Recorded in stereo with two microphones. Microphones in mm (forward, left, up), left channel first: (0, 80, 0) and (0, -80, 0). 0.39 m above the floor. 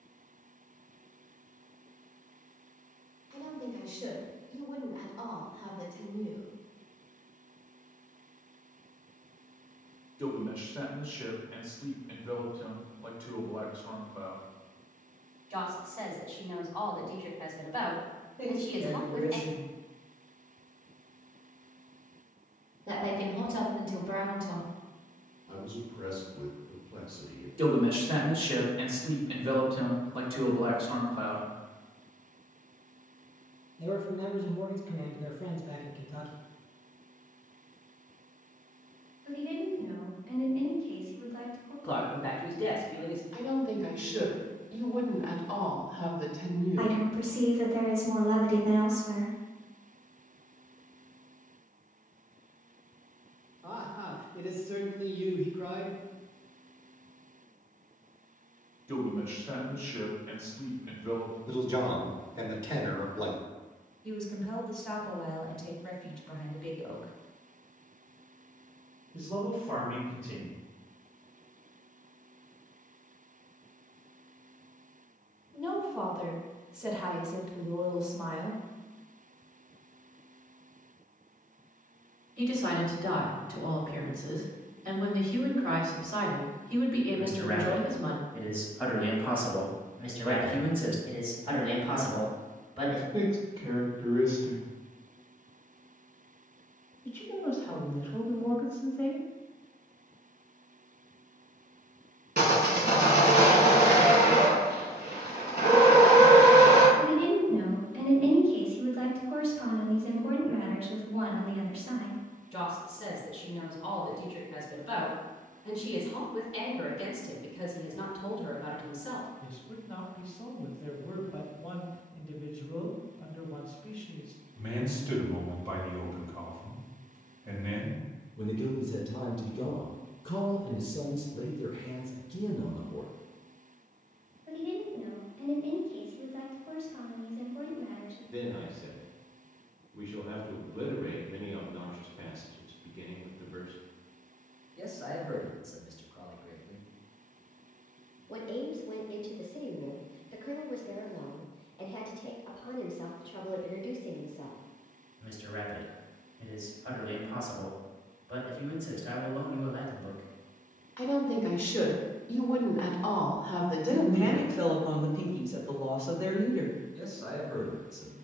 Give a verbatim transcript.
I don't think I should. You wouldn't at all have the tenue. Gilgamesh sat in the ship, and sleep enveloped him like to a black storm cloud. Joss says that she knows all that Diedrich has been about, and Thanks for she the has helped with... accuracy. Let my thing hot up until brown, Tom. I was oppressed with perplexity. Gilgamesh sat in the ship, and sleep enveloped him like to a black storm cloud. They were from members of Morgan's command and their friends back in Kentucky. But he didn't know, and in any case he would like to cooperate. Clark went back to his desk, feeling as... I don't think I should. You wouldn't at all have the tenue. I don't perceive that there is more levity than elsewhere. Ah, it is certainly you, he cried. Gilgamesh sat in the ship, and sleep enveloped Little John and the tenor of light. He was compelled to stop a while and take refuge behind a big oak. His love of farming continued. No, father, said Hyacinth with a little smile. He decided to die, to all appearances, and when the hue and cry subsided, he would be able Mister to Radley, enjoy his money. It is utterly impossible. Mister But Radley, you insist. It is utterly impossible. But if... Fixed characteristic. Did you notice how little the Morgansons ate? But he didn't know, and in any case he would like to correspond on these important matters with one on the other side. Joss says that she knows all that Diedrich has been about, and she is hot with anger against him because he has not told her about it himself. This would not be so if there were but one individual under one species. The man stood a moment by the open coffin, and then... When the Gilbys had time to be gone, Carl and his sons laid their hands again on the hoard. But he didn't know, and in any case he would like to correspond on these important matters with... Then I said, we shall have to obliterate many obnoxious passages, beginning with the verse. Yes, I have heard, said Mister Crawley gravely. When Ames went into the sitting room, the colonel was there alone, and had to take upon himself the trouble of introducing himself. Mister Radley, it is utterly impossible, but if you insist, I will loan you a Latin book. I don't think I should. You wouldn't at all have the tenure. Then a panic fell upon the Pinkies at the loss of their leader. Yes, I have heard, said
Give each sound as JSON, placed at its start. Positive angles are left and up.
{"t": 3.3, "sound": "a woman speaking", "side_deg": -25, "distance_m": 1.4}
{"t": 10.2, "sound": "a man speaking", "side_deg": -10, "distance_m": 0.9}
{"t": 15.5, "sound": "a woman speaking", "side_deg": -50, "distance_m": 1.8}
{"t": 18.4, "sound": "a man speaking", "side_deg": -15, "distance_m": 1.1}
{"t": 22.9, "sound": "a woman speaking", "side_deg": -35, "distance_m": 1.6}
{"t": 25.5, "sound": "a man speaking", "side_deg": -25, "distance_m": 1.2}
{"t": 27.6, "sound": "a man speaking", "side_deg": -35, "distance_m": 1.2}
{"t": 33.8, "sound": "a man speaking", "side_deg": 30, "distance_m": 1.2}
{"t": 39.2, "sound": "a woman speaking", "side_deg": -60, "distance_m": 1.7}
{"t": 41.8, "sound": "a man speaking", "side_deg": 15, "distance_m": 1.0}
{"t": 43.3, "sound": "a woman speaking", "side_deg": -15, "distance_m": 1.6}
{"t": 46.8, "sound": "a woman speaking", "side_deg": -35, "distance_m": 0.9}
{"t": 53.6, "sound": "a man speaking", "side_deg": -15, "distance_m": 0.8}
{"t": 58.9, "sound": "a man speaking", "side_deg": -15, "distance_m": 1.0}
{"t": 61.5, "sound": "a man speaking", "side_deg": -20, "distance_m": 0.9}
{"t": 64.0, "sound": "a woman speaking", "side_deg": 5, "distance_m": 0.9}
{"t": 69.1, "sound": "a man speaking", "side_deg": -15, "distance_m": 1.6}
{"t": 75.5, "sound": "a woman speaking", "side_deg": -5, "distance_m": 1.0}
{"t": 82.4, "sound": "a woman speaking", "side_deg": -60, "distance_m": 1.9}
{"t": 87.2, "sound": "a man speaking", "side_deg": -10, "distance_m": 1.1}
{"t": 90.0, "sound": "a man speaking", "side_deg": -30, "distance_m": 1.7}
{"t": 93.1, "sound": "a man speaking", "side_deg": -30, "distance_m": 1.1}
{"t": 97.0, "sound": "a woman speaking", "side_deg": 15, "distance_m": 0.8}
{"t": 102.4, "sound": "sawing", "side_deg": -80, "distance_m": 0.9}
{"t": 107.0, "sound": "a woman speaking", "side_deg": -40, "distance_m": 1.8}
{"t": 112.5, "sound": "a woman speaking", "side_deg": 25, "distance_m": 1.4}
{"t": 119.4, "sound": "a man speaking", "side_deg": 10, "distance_m": 0.9}
{"t": 124.6, "sound": "a man speaking", "side_deg": -25, "distance_m": 1.4}
{"t": 128.4, "sound": "a man speaking", "side_deg": 30, "distance_m": 1.3}
{"t": 134.5, "sound": "a woman speaking", "side_deg": -35, "distance_m": 1.2}
{"t": 138.3, "sound": "a man speaking", "side_deg": -20, "distance_m": 0.8}
{"t": 144.8, "sound": "a man speaking", "side_deg": 0, "distance_m": 0.9}
{"t": 148.3, "sound": "a woman speaking", "side_deg": 30, "distance_m": 0.8}
{"t": 155.2, "sound": "a man speaking", "side_deg": -45, "distance_m": 1.8}
{"t": 161.0, "sound": "a woman speaking", "side_deg": 15, "distance_m": 0.8}
{"t": 163.8, "sound": "a woman speaking", "side_deg": -15, "distance_m": 0.8}
{"t": 166.9, "sound": "a man speaking", "side_deg": 0, "distance_m": 1.3}